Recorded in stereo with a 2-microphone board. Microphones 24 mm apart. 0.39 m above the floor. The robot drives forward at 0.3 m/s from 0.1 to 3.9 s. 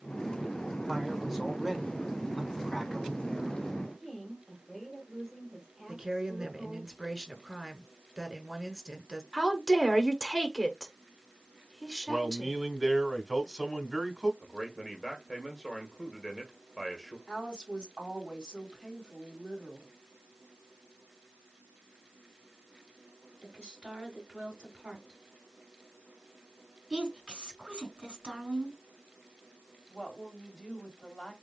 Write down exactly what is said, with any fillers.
Fire was already a crackling king, afraid of losing his They carry in them an inspiration of crime that in one instant does... How dare you take it? He shouted. While kneeling there, I felt someone very close. A great many back payments are included in it by a short... Alice was always so painfully literal. Like a star that dwelt apart. It is exquisite, this darling. What will you do with the light?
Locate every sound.
0.9 s a man speaking: 10° right (ahead or behind), 1.3 m; by 3.8 s 5° right (ahead or behind), 1.9 m
3.9 s a woman speaking: 5° right (ahead or behind), 1.9 m
5.9 s a woman speaking: 30° right (ahead or behind), 1.3 m
9.3 s a woman speaking: 5° left (ahead or behind), 1.0 m
12.1 s a man speaking: 25° right (ahead or behind), 0.8 m
14.4 s a man speaking: 5° left (ahead or behind), 1.5 m
17.3 s a woman speaking: 40° right (ahead or behind), 2.5 m
23.4 s a woman speaking: 60° right (ahead or behind), 2 m
26.9 s a woman speaking: 50° right (ahead or behind), 3.5 m
29.9 s a woman speaking: 30° left (ahead or behind), 1.7 m